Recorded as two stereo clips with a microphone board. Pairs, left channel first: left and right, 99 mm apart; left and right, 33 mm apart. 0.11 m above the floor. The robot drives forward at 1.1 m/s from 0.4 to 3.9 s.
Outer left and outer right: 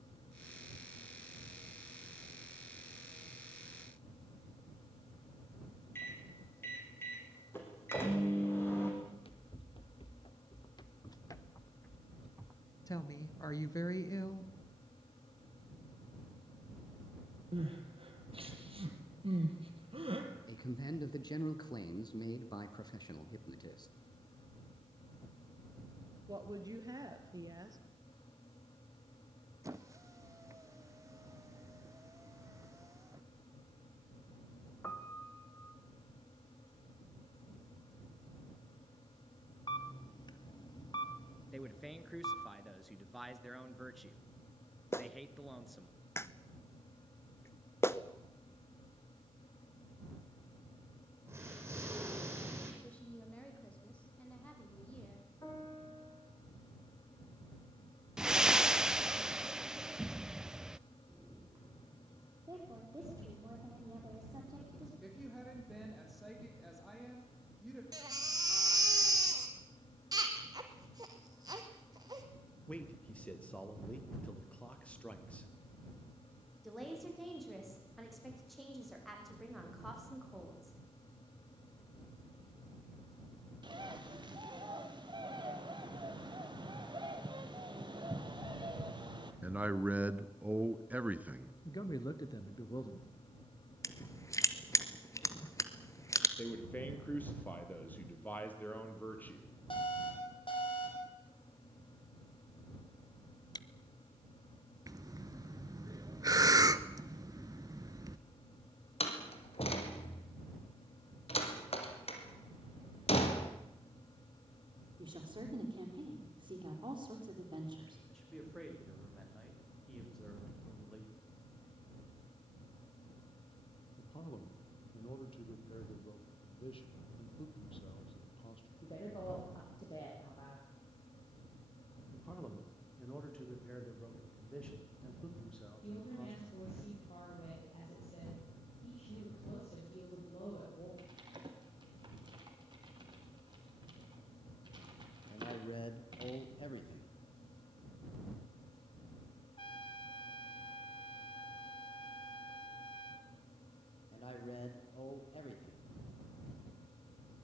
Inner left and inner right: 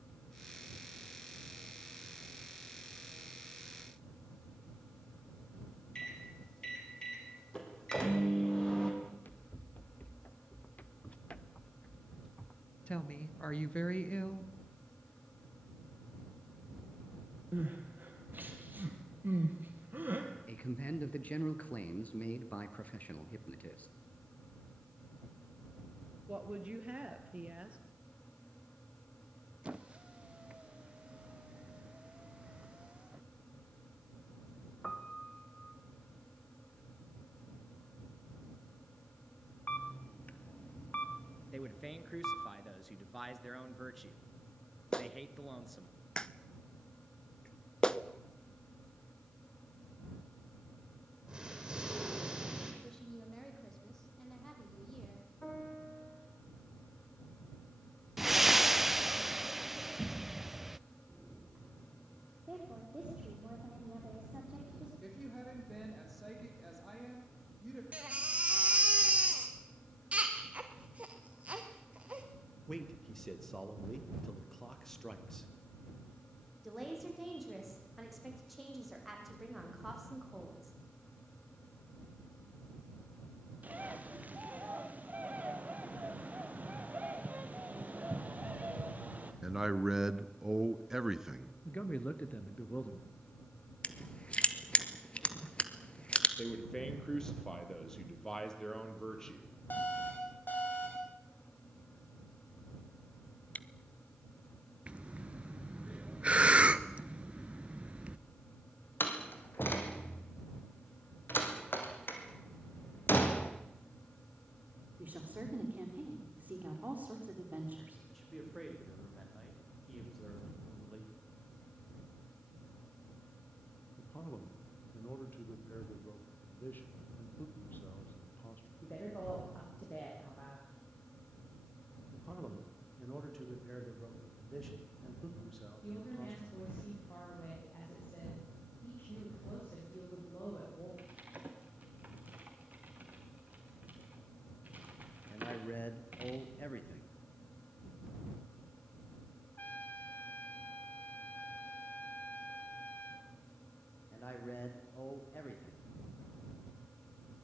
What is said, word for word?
Tell me, are you very ill? A command of the general claims made by professional hypnotists. What would you have? He asked. They would fain crucify those who devise their own virtue. They hate the lonesome. Wishing you a Merry Christmas and a Happy New Year. Therefore, this tree, more than any other, is subject to... If you hadn't been as psychic as I am, you'd have... Wait, he said solemnly, until the clock strikes. Delays are dangerous. Unexpected changes are apt to bring on coughs and colds. And I read, oh, everything. Montgomery looked at them in bewilderment. They would fain crucify those who devise their own virtue. We shall serve in a campaign, seek out all sorts of adventures. I should be afraid of your room at night, he observed moodily. The Parliament, in order to repair their broken condition, and put themselves in a posture. You better go up to bed, Papa. The Parliament, in order to repair their broken condition, and put themselves in a posture. The other man's voice seemed far away, as it said, each new close and deals a blow at Wolf. And I read, oh, everything. And I read, oh, everything.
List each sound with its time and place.
6.0 s a microwave: 20° left (ahead or behind), 5 m
9.0 s running footsteps: 65° left (ahead or behind), 3 m; by 12.6 s 25° right (ahead or behind), 0.9 m
12.9 s a woman speaking: 35° left (ahead or behind), 1.3 m
17.5 s crying: 60° right (ahead or behind), 3.5 m
20.5 s a man speaking: 45° left (ahead or behind), 1.8 m
26.3 s a woman speaking: 35° right (ahead or behind), 3 m
29.6 s a squeak: 30° right (ahead or behind), 1.4 m
34.8 s a piano: 20° left (ahead or behind), 3.5 m
39.7 s a camera shutter: 45° left (ahead or behind), 1.4 m
41.5 s a man speaking: centre (ahead or behind), 1.6 m
44.9 s a clap: 25° left (ahead or behind), 0.9 m
51.3 s an explosion: 25° right (ahead or behind), 6 m
52.8 s a woman speaking: 10° left (ahead or behind), 5.5 m
55.4 s a piano: 35° left (ahead or behind), 9 m
58.2 s breathing: 5° right (ahead or behind), 0.6 m
61.1 s a splash: 20° right (ahead or behind), 8 m
62.5 s a woman speaking: 30° right (ahead or behind), 5 m
65.0 s a woman speaking: centre (ahead or behind), 6 m
67.9 s a baby crying: 40° right (ahead or behind), 3.5 m
72.7 s a man speaking: 10° left (ahead or behind), 3 m
76.6 s a woman speaking: centre (ahead or behind), 7.5 m
83.6 s a bird: 50° right (ahead or behind), 2.5 m
89.4 s a man speaking: 15° right (ahead or behind), 1.1 m
91.7 s a man speaking: 40° left (ahead or behind), 1.9 m
93.8 s crushing: 30° left (ahead or behind), 1.5 m
96.4 s a man speaking: 15° left (ahead or behind), 3.5 m
99.7 s an alarm: 60° left (ahead or behind), 7 m
103.5 s chewing: 40° left (ahead or behind), 0.8 m
104.9 s breathing: 35° right (ahead or behind), 1.0 m
109.0 s a door slam: 75° left (ahead or behind), 3.5 m
115.0 s a woman speaking: 50° right (ahead or behind), 6.5 m
118.1 s a man speaking: 5° left (ahead or behind), 6.5 m
124.0 s a man speaking: 60° left (ahead or behind), 3.5 m
128.8 s a woman speaking: 45° left (ahead or behind), 6 m
132.1 s a man speaking: 10° left (ahead or behind), 5.5 m
135.8 s a woman speaking: 80° left, 8.5 m
141.0 s typing on a keyboard: 45° right (ahead or behind), 3.5 m
145.3 s a man speaking: 60° left (ahead or behind), 2 m
149.6 s a trumpet: 55° left (ahead or behind), 1.9 m
154.1 s a man speaking: 70° left (ahead or behind), 4 m